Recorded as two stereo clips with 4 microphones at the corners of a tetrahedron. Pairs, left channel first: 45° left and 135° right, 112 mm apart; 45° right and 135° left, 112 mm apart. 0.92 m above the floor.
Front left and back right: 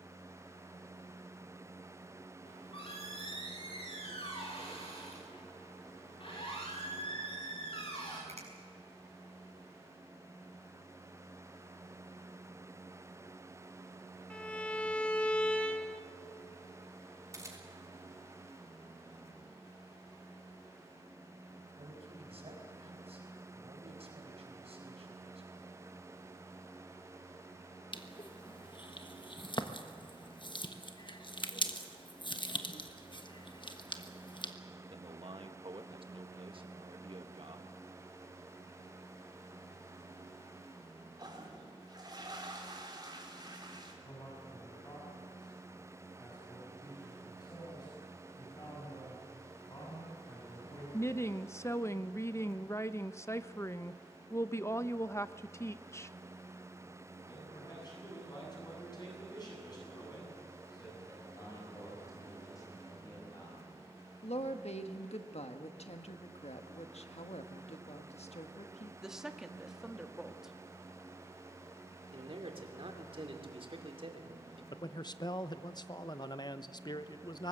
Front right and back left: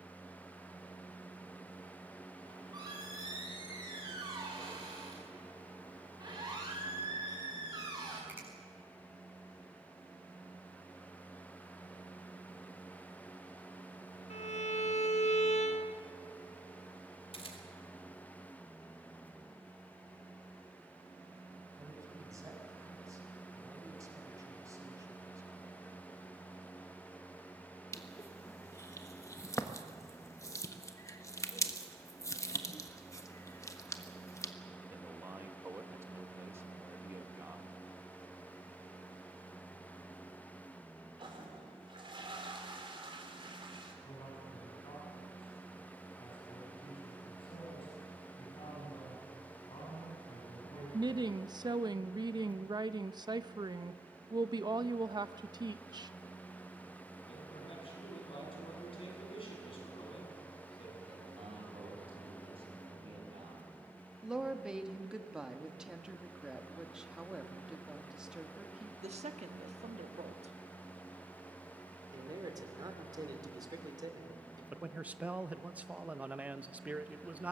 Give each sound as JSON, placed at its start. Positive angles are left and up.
{"t": 2.5, "sound": "a squeak", "azimuth_deg": 80, "distance_m": 7.0}
{"t": 8.3, "sound": "a finger snap", "azimuth_deg": -150, "distance_m": 6.0}
{"t": 14.3, "sound": "a violin", "azimuth_deg": -35, "distance_m": 1.2}
{"t": 17.3, "sound": "a camera shutter", "azimuth_deg": -75, "distance_m": 3.0}
{"t": 21.8, "sound": "a man speaking", "azimuth_deg": -165, "distance_m": 5.0}
{"t": 27.9, "sound": "crushing", "azimuth_deg": 10, "distance_m": 1.3}
{"t": 34.9, "sound": "a man speaking", "azimuth_deg": -160, "distance_m": 1.3}
{"t": 41.2, "sound": "a toilet flushing", "azimuth_deg": 175, "distance_m": 3.5}
{"t": 44.0, "sound": "a man speaking", "azimuth_deg": -5, "distance_m": 6.0}
{"t": 50.9, "sound": "a woman speaking", "azimuth_deg": 105, "distance_m": 0.7}
{"t": 57.3, "sound": "a man speaking", "azimuth_deg": -10, "distance_m": 8.5}
{"t": 61.1, "sound": "a man speaking", "azimuth_deg": 105, "distance_m": 5.5}
{"t": 64.2, "sound": "a woman speaking", "azimuth_deg": 50, "distance_m": 1.4}
{"t": 69.0, "sound": "a woman speaking", "azimuth_deg": 140, "distance_m": 1.5}
{"t": 72.1, "sound": "a man speaking", "azimuth_deg": -170, "distance_m": 2.5}
{"t": 74.7, "sound": "a man speaking", "azimuth_deg": 65, "distance_m": 0.8}